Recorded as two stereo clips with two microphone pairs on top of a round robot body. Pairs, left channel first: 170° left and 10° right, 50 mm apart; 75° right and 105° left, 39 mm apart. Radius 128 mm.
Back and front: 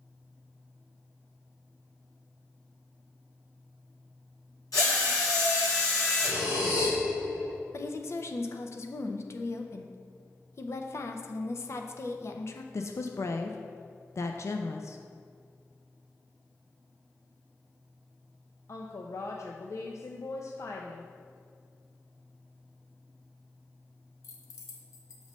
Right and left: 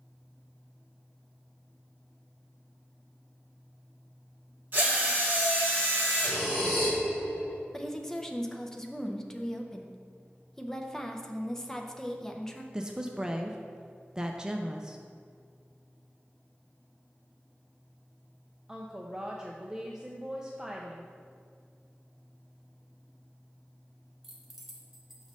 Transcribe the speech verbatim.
But his exertions caused his wound to reopen. He bled fast and in this sad state yet intrepid. This was brave, that generous. Uncle Roger believes in boys fighting.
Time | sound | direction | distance
4.7 | a drill | 155° left | 1.9 m
6.2 | breathing | 175° right | 0.8 m
7.7 | a woman speaking | 155° right | 0.5 m
12.7 | a woman speaking | 170° left | 0.5 m
18.7 | a woman speaking | 175° left | 0.6 m
24.2 | keys jangling | 165° right | 0.5 m